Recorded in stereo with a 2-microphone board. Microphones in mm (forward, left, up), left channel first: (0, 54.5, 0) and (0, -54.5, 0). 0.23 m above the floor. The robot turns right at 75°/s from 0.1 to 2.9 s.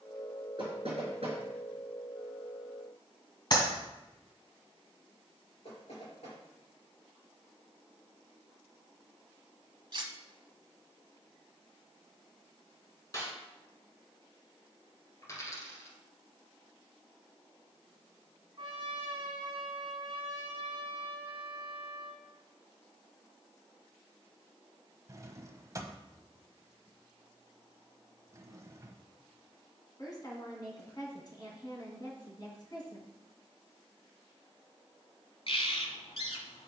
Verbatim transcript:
First, I want to make a present to Aunt Hannah and Betsy next Christmas.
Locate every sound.
0.6 s knocking: 55° right (ahead or behind), 4 m
3.5 s a clap: 45° left (ahead or behind), 1.9 m
5.7 s knocking: 65° left (ahead or behind), 4 m
9.9 s cutlery clinking: 50° right (ahead or behind), 0.9 m
13.1 s a snare drum: 30° left (ahead or behind), 3 m
15.2 s a dropped coin: 30° left (ahead or behind), 2.0 m
18.6 s a trumpet: 50° right (ahead or behind), 1.9 m
25.1 s a drawer: 30° right (ahead or behind), 0.9 m
30.0 s a woman speaking: 40° left (ahead or behind), 2.5 m
35.5 s a bird: 60° left (ahead or behind), 1.2 m